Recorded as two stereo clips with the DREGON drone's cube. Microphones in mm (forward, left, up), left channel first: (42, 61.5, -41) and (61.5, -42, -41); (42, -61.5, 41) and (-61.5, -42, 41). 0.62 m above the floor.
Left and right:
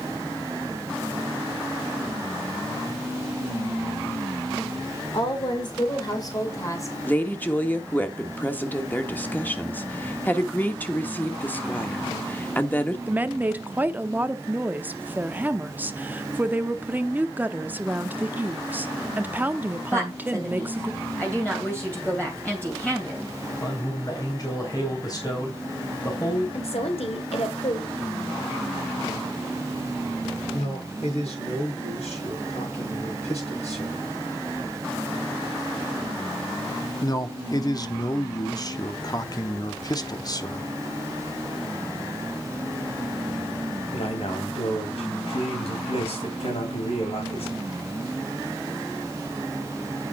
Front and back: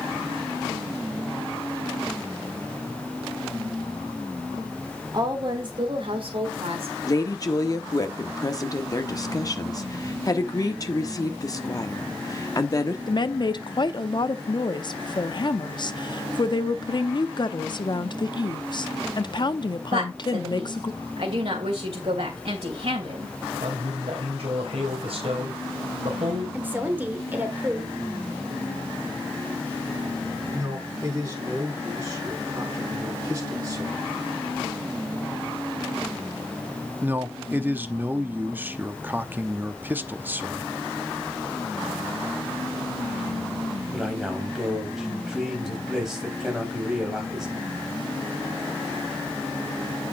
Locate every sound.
5.1 s a woman speaking: 130° left, 2 m; by 7.0 s 160° left, 2.5 m
7.0 s a woman speaking: 30° left, 1.1 m
13.1 s a woman speaking: 15° right, 0.7 m
19.9 s a woman speaking: 175° left, 2.5 m
23.6 s a man speaking: 150° left, 3.5 m
26.5 s a woman speaking: 100° left, 1.7 m
30.5 s a man speaking: 100° left, 7 m
37.0 s a man speaking: 110° left, 0.9 m
43.9 s a man speaking: 85° left, 3.5 m